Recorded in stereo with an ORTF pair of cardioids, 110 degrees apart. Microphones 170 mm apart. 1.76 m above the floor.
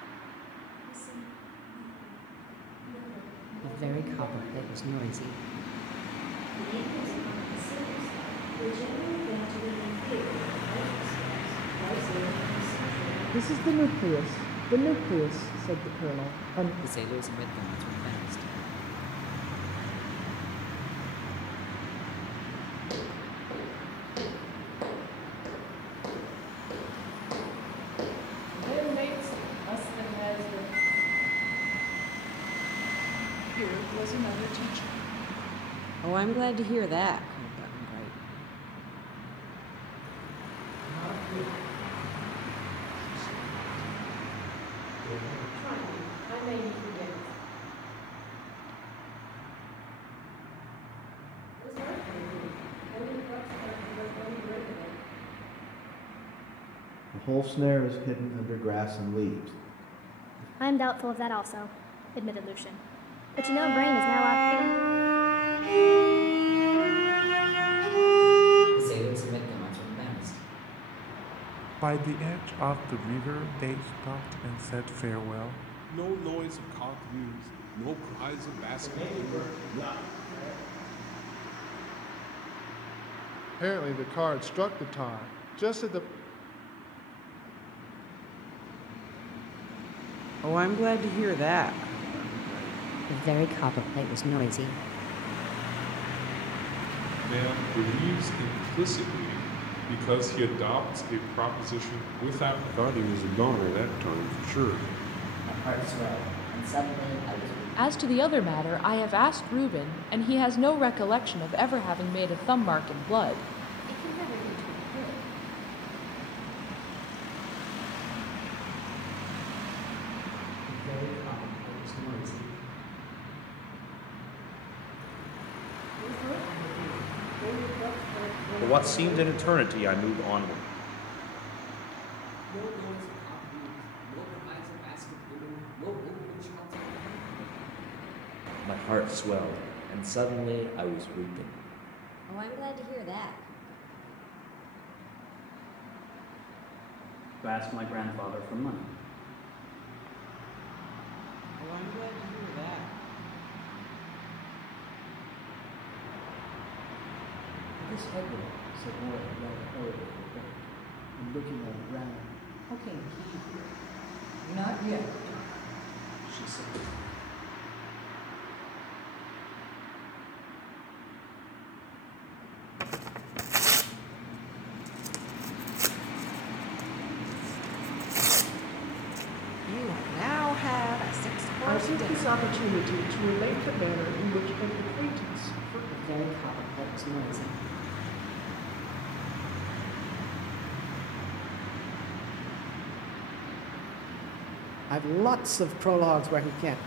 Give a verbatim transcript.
The very carpet that was noisy. The neighbors among the sinners were generally thought to be in favor of themselves. This is the nucleus. The nucleus, said the colonel. Um, the sailors and red guards went past. Then mates us and has the... Here was another teacher. Oh, I'm glad to hear that, called Button Bright. I made you forget. It was hard for me. Only crux was only regular. The whole snare is hidden under grass and leaves. I'm doubtful of that also, admitted Lucian. But you know, Brain is now out. The sailors and midguards went past. By the edge of the river, they stopped and said farewell. No noise of cockatoos, no cries of basket. No. Apparently the car had struck the tar, just at the... Oh, I'm glad to hear that. The very copperplate was noisy. Man believes implicitly because he adopts a proposition without... I thought he was a goner that time, for sure. My heart swelled, and suddenly I was... As to the other matter, I have asked Reuben, and he has no recollection of ever having made a thumb mark in blood. It can never be too good. The very copperplate was noisy. For what seemed an eternity, I moved onward. No noise of cockatoos, no cries of basket women, no open shots of... My heart swelled, and suddenly I was weeping. Oh, I'm glad to hear that. To ask my grandfather for money. Oh, I'm glad to hear that. This Edward, said Moira, rather hurriedly, and looking on the ground. How came he here? Not yet, she said. You now have a six-course dinner. I take this opportunity to relate the manner in which an acquaintance for the very copperplate was noisy. I've lots of prologues where he can't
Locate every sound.
0.8 s a woman speaking: 50° right, 4 m; by 4.6 s 45° right, 8.5 m
3.6 s a woman speaking: 65° right, 0.9 m
6.6 s a woman speaking: 25° right, 5 m
13.3 s a woman speaking: 15° right, 0.5 m
16.8 s a man speaking: 70° left, 0.9 m
22.9 s footsteps: 55° right, 6 m
28.5 s a woman speaking: 40° right, 3.5 m
30.7 s a flute: 15° right, 2.5 m
33.6 s a woman speaking: 60° left, 1.4 m
36.0 s a woman speaking: 30° right, 0.6 m
40.8 s a man speaking: 50° right, 6.5 m
45.5 s a woman speaking: 60° right, 7 m
51.6 s a woman speaking: 50° right, 5 m
57.1 s a man speaking: 25° right, 1.2 m
60.6 s a woman speaking: 15° left, 0.7 m
63.4 s a violin: 55° right, 3 m
68.8 s a man speaking: 35° right, 7 m
71.8 s a man speaking: 15° right, 0.8 m
75.9 s a man speaking: 60° right, 0.9 m
78.8 s a man speaking: 35° right, 3 m
83.6 s a man speaking: 5° left, 0.7 m
90.4 s a woman speaking: 10° right, 0.6 m
93.1 s a woman speaking: 50° left, 0.5 m
97.3 s a man speaking: 60° right, 1.7 m
102.6 s a man speaking: 50° right, 1.0 m
105.4 s a man speaking: 40° right, 4.5 m
107.8 s a woman speaking: 25° left, 0.6 m
113.9 s a woman speaking: 60° right, 1.8 m
120.7 s a woman speaking: 60° right, 6.5 m
126.0 s a woman speaking: 35° right, 1.5 m
128.6 s a man speaking: 65° left, 0.9 m
132.5 s a man speaking: 70° right, 4.5 m
138.6 s a man speaking: 55° right, 1.4 m
142.3 s a woman speaking: 25° right, 1.6 m
147.4 s a man speaking: 5° right, 1.8 m
151.6 s a woman speaking: 35° right, 1.6 m
157.8 s a man speaking: 25° right, 3 m
164.4 s a man speaking: 45° right, 3.5 m
166.7 s a pop: 65° right, 3 m
172.8 s tearing paper: 15° right, 0.5 m
179.7 s a woman speaking: 5° right, 1.2 m
181.7 s a woman speaking: 30° right, 1.8 m
185.9 s a woman speaking: 50° right, 2.5 m
194.9 s a man speaking: 55° right, 0.7 m